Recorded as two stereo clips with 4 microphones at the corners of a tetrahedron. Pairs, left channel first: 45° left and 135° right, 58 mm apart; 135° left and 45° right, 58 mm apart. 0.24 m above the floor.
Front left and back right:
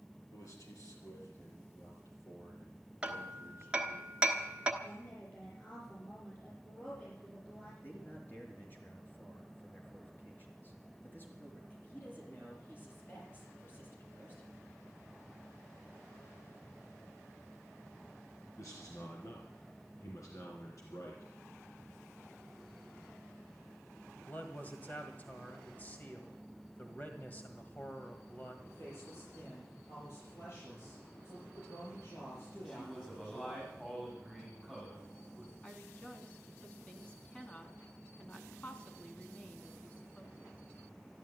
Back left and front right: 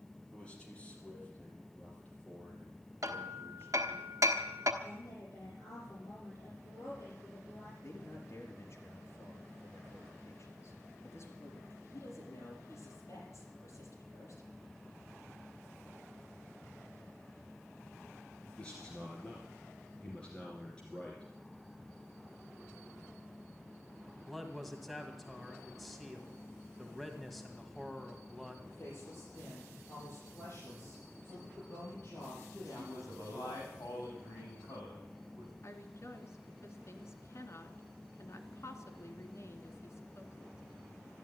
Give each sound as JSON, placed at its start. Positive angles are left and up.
{"t": 0.3, "sound": "a man speaking", "azimuth_deg": 60, "distance_m": 5.5}
{"t": 3.0, "sound": "hammering", "azimuth_deg": -65, "distance_m": 1.5}
{"t": 4.8, "sound": "a woman speaking", "azimuth_deg": 100, "distance_m": 8.0}
{"t": 7.8, "sound": "a man speaking", "azimuth_deg": 100, "distance_m": 4.0}
{"t": 11.7, "sound": "a woman speaking", "azimuth_deg": 100, "distance_m": 6.5}
{"t": 18.6, "sound": "a man speaking", "azimuth_deg": 60, "distance_m": 3.0}
{"t": 24.3, "sound": "a man speaking", "azimuth_deg": 40, "distance_m": 1.8}
{"t": 28.6, "sound": "a man speaking", "azimuth_deg": 85, "distance_m": 7.5}
{"t": 32.6, "sound": "a man speaking", "azimuth_deg": 120, "distance_m": 8.0}
{"t": 35.6, "sound": "a woman speaking", "azimuth_deg": 110, "distance_m": 2.5}